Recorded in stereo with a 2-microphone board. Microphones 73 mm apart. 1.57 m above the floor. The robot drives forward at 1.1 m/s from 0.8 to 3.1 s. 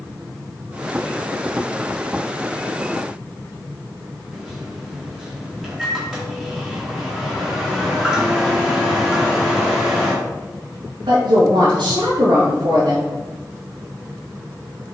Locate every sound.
4.3 s a microwave: 5° right (ahead or behind), 3 m
11.1 s a woman speaking: 85° right, 2 m